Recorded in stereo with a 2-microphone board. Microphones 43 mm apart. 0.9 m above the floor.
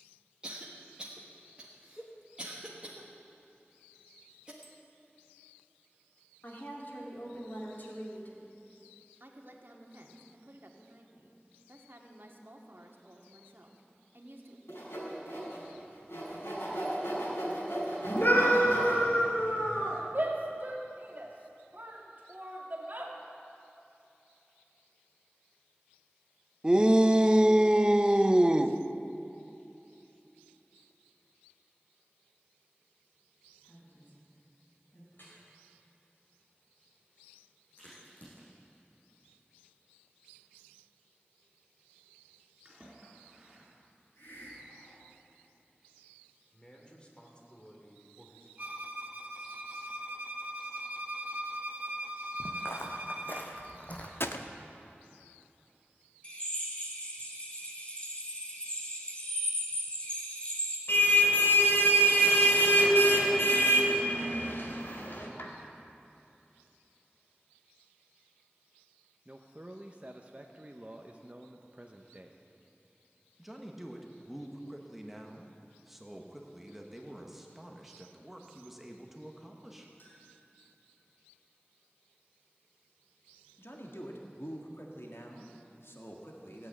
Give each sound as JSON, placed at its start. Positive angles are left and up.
{"t": 0.4, "sound": "a cough", "side_deg": -20, "distance_m": 1.5}
{"t": 4.6, "sound": "tapping", "side_deg": 10, "distance_m": 3.0}
{"t": 6.4, "sound": "a woman speaking", "side_deg": 50, "distance_m": 3.0}
{"t": 9.2, "sound": "a woman speaking", "side_deg": -55, "distance_m": 1.7}
{"t": 14.7, "sound": "sawing", "side_deg": 85, "distance_m": 5.5}
{"t": 18.0, "sound": "a scream", "side_deg": 60, "distance_m": 4.0}
{"t": 20.1, "sound": "a shout", "side_deg": -50, "distance_m": 2.5}
{"t": 26.6, "sound": "a shout", "side_deg": -20, "distance_m": 0.6}
{"t": 33.6, "sound": "a woman speaking", "side_deg": 65, "distance_m": 6.5}
{"t": 35.1, "sound": "dripping", "side_deg": 60, "distance_m": 5.5}
{"t": 37.8, "sound": "a crack", "side_deg": 35, "distance_m": 7.0}
{"t": 42.6, "sound": "a splash", "side_deg": -15, "distance_m": 4.5}
{"t": 44.2, "sound": "a hiss", "side_deg": 60, "distance_m": 6.5}
{"t": 46.5, "sound": "a man speaking", "side_deg": 25, "distance_m": 2.5}
{"t": 48.6, "sound": "a violin", "side_deg": -40, "distance_m": 1.0}
{"t": 52.4, "sound": "footsteps", "side_deg": 65, "distance_m": 2.5}
{"t": 54.2, "sound": "a gunshot", "side_deg": 65, "distance_m": 0.8}
{"t": 56.2, "sound": "a drill", "side_deg": 30, "distance_m": 3.5}
{"t": 60.9, "sound": "a car horn", "side_deg": 60, "distance_m": 2.0}
{"t": 65.4, "sound": "a clap", "side_deg": 65, "distance_m": 1.9}
{"t": 69.2, "sound": "a man speaking", "side_deg": -30, "distance_m": 0.8}
{"t": 73.4, "sound": "a man speaking", "side_deg": -5, "distance_m": 1.2}
{"t": 80.0, "sound": "a clink", "side_deg": 50, "distance_m": 4.0}
{"t": 83.6, "sound": "a man speaking", "side_deg": 75, "distance_m": 1.7}